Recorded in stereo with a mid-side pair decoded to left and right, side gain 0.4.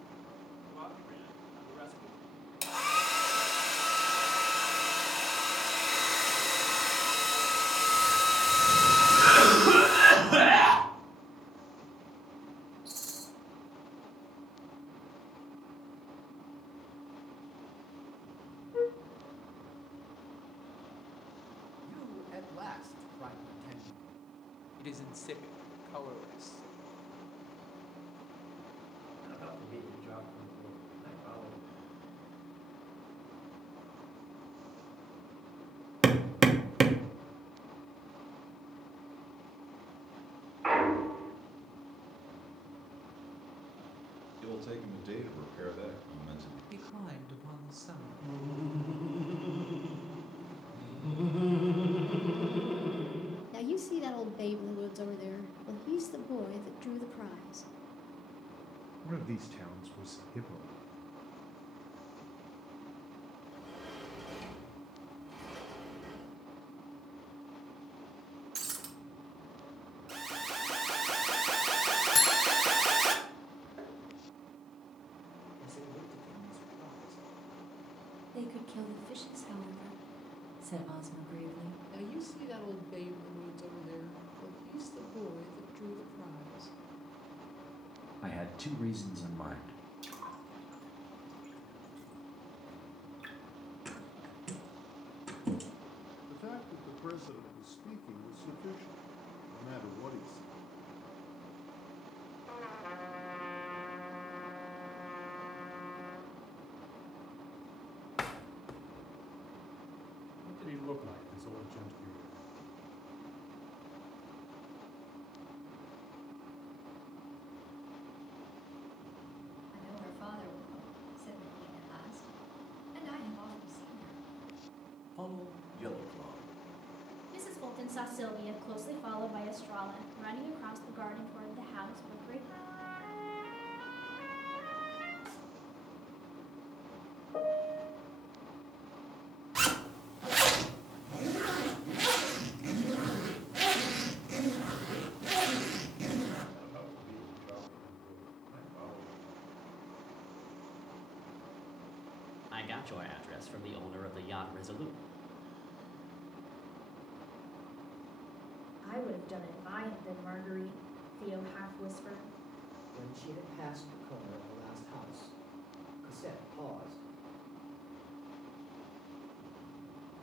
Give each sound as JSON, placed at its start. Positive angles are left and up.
{"t": 0.7, "sound": "a man speaking", "azimuth_deg": -60, "distance_m": 3.0}
{"t": 2.6, "sound": "a hair dryer", "azimuth_deg": 25, "distance_m": 1.7}
{"t": 9.1, "sound": "a cough", "azimuth_deg": -55, "distance_m": 3.0}
{"t": 12.8, "sound": "a rattle", "azimuth_deg": -55, "distance_m": 4.0}
{"t": 18.7, "sound": "a flute", "azimuth_deg": 60, "distance_m": 0.8}
{"t": 21.9, "sound": "a man speaking", "azimuth_deg": -40, "distance_m": 1.6}
{"t": 24.8, "sound": "a woman speaking", "azimuth_deg": 55, "distance_m": 0.6}
{"t": 29.2, "sound": "a man speaking", "azimuth_deg": -45, "distance_m": 2.5}
{"t": 36.0, "sound": "hammering", "azimuth_deg": -45, "distance_m": 0.9}
{"t": 40.6, "sound": "a clunk", "azimuth_deg": -30, "distance_m": 2.0}
{"t": 44.4, "sound": "a man speaking", "azimuth_deg": -55, "distance_m": 1.6}
{"t": 46.7, "sound": "a woman speaking", "azimuth_deg": -50, "distance_m": 1.4}
{"t": 48.2, "sound": "laughter", "azimuth_deg": 25, "distance_m": 1.7}
{"t": 53.5, "sound": "a woman speaking", "azimuth_deg": 65, "distance_m": 0.6}
{"t": 59.0, "sound": "a man speaking", "azimuth_deg": -15, "distance_m": 0.7}
{"t": 63.5, "sound": "a sliding door", "azimuth_deg": -10, "distance_m": 2.5}
{"t": 68.5, "sound": "breaking glass", "azimuth_deg": -60, "distance_m": 1.5}
{"t": 70.1, "sound": "an alarm", "azimuth_deg": -55, "distance_m": 1.5}
{"t": 72.2, "sound": "a buzzer", "azimuth_deg": 40, "distance_m": 0.9}
{"t": 73.8, "sound": "tapping", "azimuth_deg": -65, "distance_m": 1.7}
{"t": 75.6, "sound": "a man speaking", "azimuth_deg": -45, "distance_m": 3.5}
{"t": 78.3, "sound": "a woman speaking", "azimuth_deg": -55, "distance_m": 1.4}
{"t": 81.9, "sound": "a woman speaking", "azimuth_deg": 15, "distance_m": 1.4}
{"t": 88.2, "sound": "a man speaking", "azimuth_deg": 10, "distance_m": 0.9}
{"t": 90.0, "sound": "a splash", "azimuth_deg": -60, "distance_m": 3.5}
{"t": 93.8, "sound": "a thud", "azimuth_deg": -25, "distance_m": 3.5}
{"t": 96.3, "sound": "a man speaking", "azimuth_deg": 65, "distance_m": 0.5}
{"t": 102.5, "sound": "a trumpet", "azimuth_deg": 10, "distance_m": 1.7}
{"t": 108.2, "sound": "a door slam", "azimuth_deg": 40, "distance_m": 0.9}
{"t": 110.5, "sound": "a man speaking", "azimuth_deg": 20, "distance_m": 1.8}
{"t": 119.7, "sound": "a woman speaking", "azimuth_deg": 5, "distance_m": 3.0}
{"t": 125.2, "sound": "a man speaking", "azimuth_deg": 5, "distance_m": 2.5}
{"t": 127.3, "sound": "a woman speaking", "azimuth_deg": -50, "distance_m": 2.5}
{"t": 132.5, "sound": "a trumpet", "azimuth_deg": -40, "distance_m": 3.5}
{"t": 135.2, "sound": "a drawer", "azimuth_deg": -65, "distance_m": 1.9}
{"t": 137.3, "sound": "a piano", "azimuth_deg": 60, "distance_m": 0.7}
{"t": 139.6, "sound": "a zipper", "azimuth_deg": -50, "distance_m": 1.3}
{"t": 146.5, "sound": "a man speaking", "azimuth_deg": -50, "distance_m": 4.0}
{"t": 152.5, "sound": "a man speaking", "azimuth_deg": 5, "distance_m": 1.5}
{"t": 158.8, "sound": "a woman speaking", "azimuth_deg": -10, "distance_m": 2.5}
{"t": 162.9, "sound": "a man speaking", "azimuth_deg": -50, "distance_m": 4.0}